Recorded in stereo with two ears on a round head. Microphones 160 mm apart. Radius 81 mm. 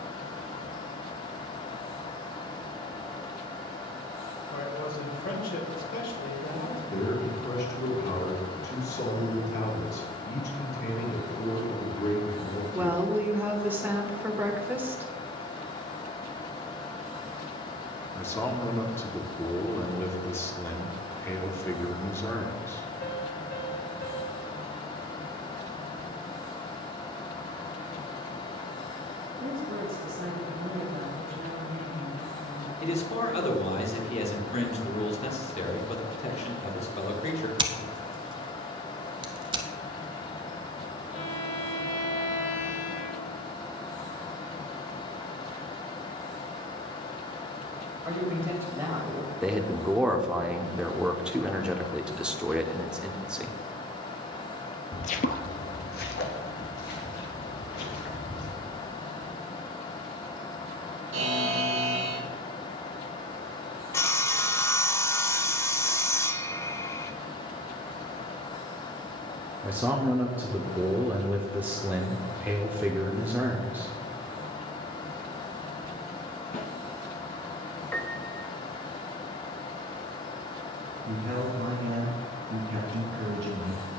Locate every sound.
4.5 s a man speaking: 55° left (ahead or behind), 1.9 m
6.9 s a man speaking: 65° left (ahead or behind), 4 m
12.7 s a woman speaking: 10° right (ahead or behind), 1.8 m
18.1 s a man speaking: 15° left (ahead or behind), 1.2 m
23.0 s a piano: 75° left (ahead or behind), 4 m
29.4 s a woman speaking: 50° right (ahead or behind), 2.5 m
32.8 s a man speaking: 40° left (ahead or behind), 1.7 m
37.6 s scissors: 30° right (ahead or behind), 1.1 m
41.1 s a violin: 45° left (ahead or behind), 3 m
48.0 s a man speaking: 15° right (ahead or behind), 2.5 m
49.4 s a man speaking: 5° right (ahead or behind), 0.9 m
54.9 s footsteps: 35° left (ahead or behind), 0.6 m; by 58.5 s 60° left (ahead or behind), 4 m
61.1 s a buzzer: 75° right (ahead or behind), 3.5 m
63.9 s sawing: 15° left (ahead or behind), 0.7 m
69.6 s a man speaking: 10° right (ahead or behind), 1.0 m
76.5 s a snare drum: 50° left (ahead or behind), 2 m
77.9 s a piano: 10° left (ahead or behind), 1.0 m
81.1 s a man speaking: 70° right (ahead or behind), 3.5 m